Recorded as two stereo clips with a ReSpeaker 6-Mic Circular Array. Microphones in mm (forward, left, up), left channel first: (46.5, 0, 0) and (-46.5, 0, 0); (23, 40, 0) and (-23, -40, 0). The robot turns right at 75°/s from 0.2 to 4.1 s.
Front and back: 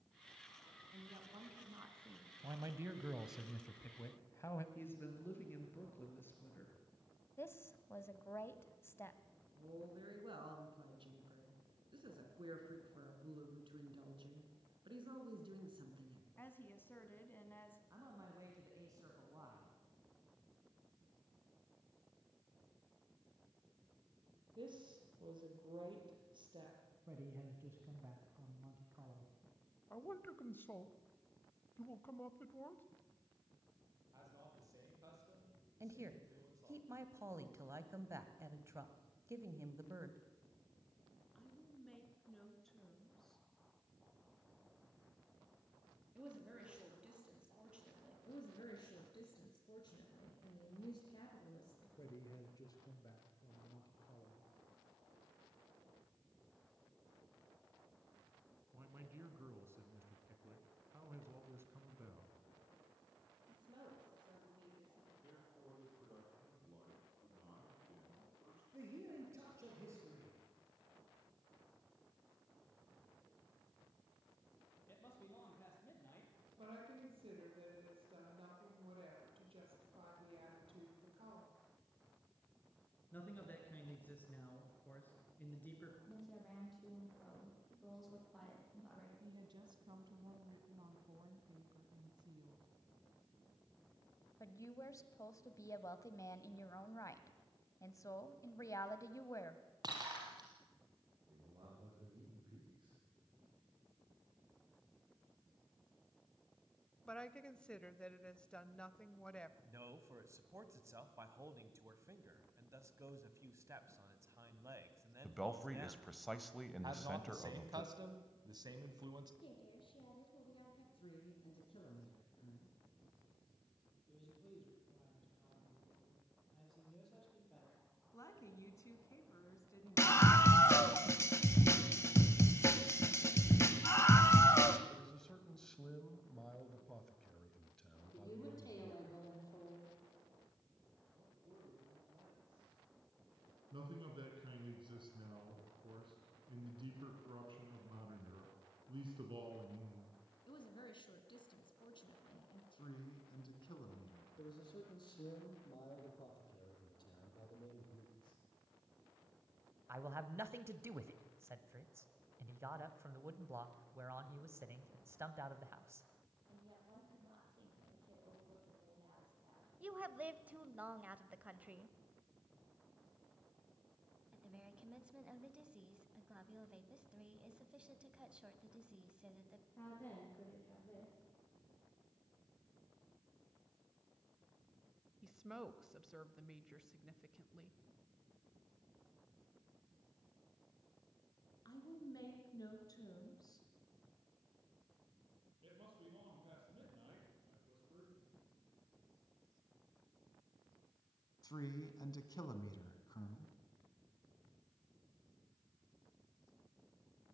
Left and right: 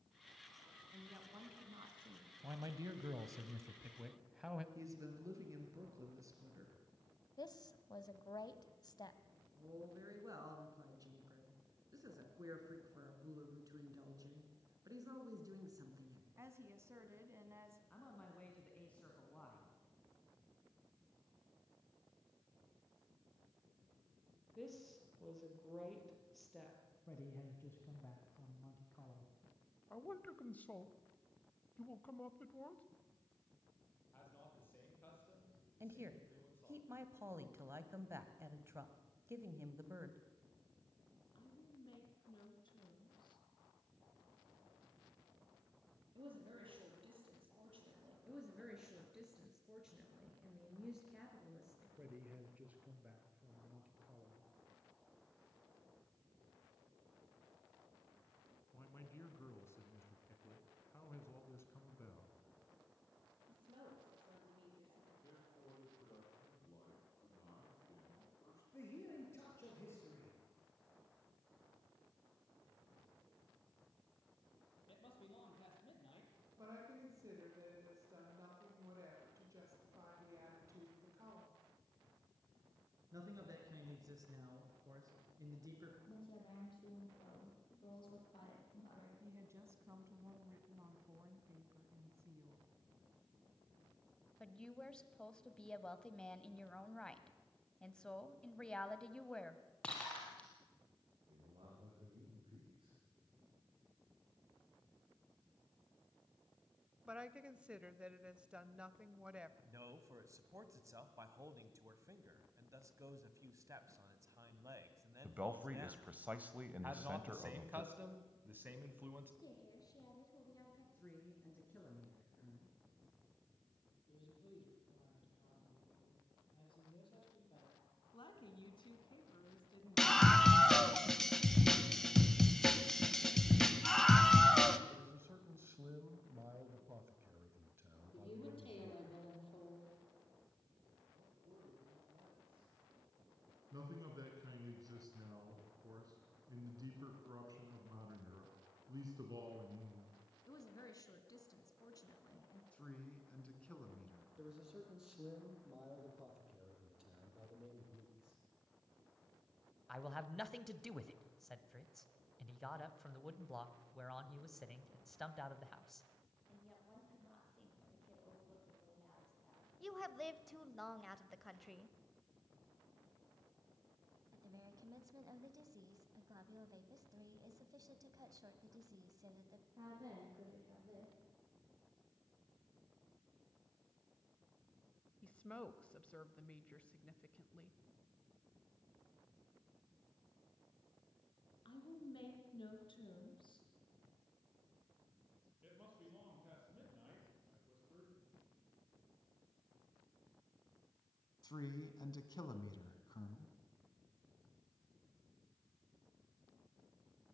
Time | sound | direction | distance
0.9 | a woman speaking | 165° left | 3 m
2.4 | a man speaking | 165° right | 1.3 m
4.8 | a woman speaking | 65° right | 4.5 m
7.4 | a woman speaking | 55° left | 1.3 m
9.6 | a woman speaking | 165° right | 3.5 m
16.4 | a woman speaking | 65° right | 2.5 m
17.9 | a man speaking | 135° left | 3 m
24.6 | a woman speaking | 150° left | 5.5 m
27.1 | a man speaking | 120° left | 2 m
29.9 | a man speaking | 20° left | 1.1 m
34.1 | a man speaking | 130° left | 6.5 m
35.8 | a woman speaking | 155° right | 1.7 m
41.4 | a woman speaking | 85° left | 3.5 m
46.1 | a woman speaking | 100° right | 7.5 m
48.3 | a woman speaking | 35° right | 3.5 m
52.0 | a man speaking | 45° right | 3.5 m
58.7 | a man speaking | 120° left | 2.5 m
63.5 | a woman speaking | 145° right | 8 m
65.2 | a man speaking | 110° left | 9 m
68.7 | a man speaking | 120° left | 6.5 m
74.9 | a man speaking | 65° left | 5.5 m
76.6 | a woman speaking | 170° right | 7.5 m
83.1 | a man speaking | 70° right | 4 m
86.1 | a woman speaking | 90° left | 9 m
89.2 | a woman speaking | 170° right | 2 m
94.4 | a woman speaking | 15° right | 1.6 m
99.8 | breaking glass | 140° left | 5 m
101.3 | a man speaking | 145° right | 8 m
107.0 | a woman speaking | 65° right | 1.0 m
109.7 | a man speaking | 145° right | 1.7 m
115.2 | a man speaking | 90° right | 1.3 m
116.8 | a man speaking | straight behind | 2 m
119.4 | a woman speaking | 15° left | 5 m
120.9 | a man speaking | 10° right | 4.5 m
124.1 | a man speaking | 85° left | 9.5 m
128.1 | a woman speaking | 50° left | 3 m
130.0 | a scream | 20° right | 1.1 m
134.9 | a man speaking | 80° right | 1.8 m
138.1 | a woman speaking | 50° left | 7.5 m
141.1 | a man speaking | 140° right | 7 m
143.7 | a man speaking | 165° right | 3 m
150.5 | a woman speaking | 20° left | 2.5 m
152.7 | a man speaking | 15° right | 3.5 m
154.4 | a man speaking | 35° right | 6.5 m
159.9 | a man speaking | 145° left | 1.4 m
166.5 | a woman speaking | 145° left | 6.5 m
169.8 | a woman speaking | 150° left | 1.0 m
174.3 | a woman speaking | 110° right | 1.7 m
179.8 | a woman speaking | 70° right | 5 m
185.2 | a woman speaking | 105° left | 1.0 m
191.7 | a woman speaking | 40° left | 4 m
195.6 | a man speaking | 165° left | 8 m
201.4 | a man speaking | 35° left | 2 m